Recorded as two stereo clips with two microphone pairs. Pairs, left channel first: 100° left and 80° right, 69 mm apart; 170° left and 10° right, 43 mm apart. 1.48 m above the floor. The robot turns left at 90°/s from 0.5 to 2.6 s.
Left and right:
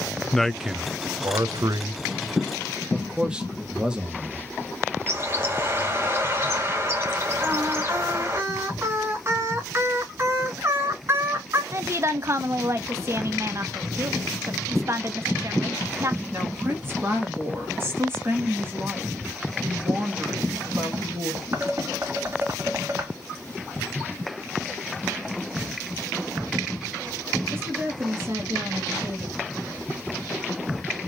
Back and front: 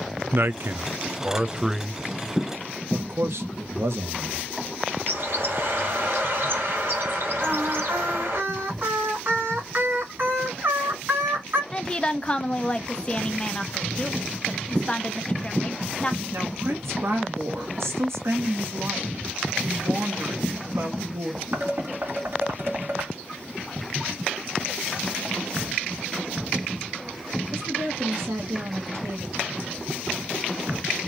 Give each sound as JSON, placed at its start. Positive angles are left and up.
{"t": 0.3, "sound": "a man speaking", "azimuth_deg": 15, "distance_m": 0.5}
{"t": 2.9, "sound": "a man speaking", "azimuth_deg": -5, "distance_m": 1.0}
{"t": 5.1, "sound": "a bird", "azimuth_deg": -30, "distance_m": 2.5}
{"t": 7.4, "sound": "singing", "azimuth_deg": -35, "distance_m": 3.0}
{"t": 11.7, "sound": "a woman speaking", "azimuth_deg": -125, "distance_m": 0.7}
{"t": 16.3, "sound": "a woman speaking", "azimuth_deg": -25, "distance_m": 1.4}
{"t": 21.5, "sound": "dishes clattering", "azimuth_deg": -30, "distance_m": 2.5}
{"t": 27.5, "sound": "a woman speaking", "azimuth_deg": -25, "distance_m": 2.0}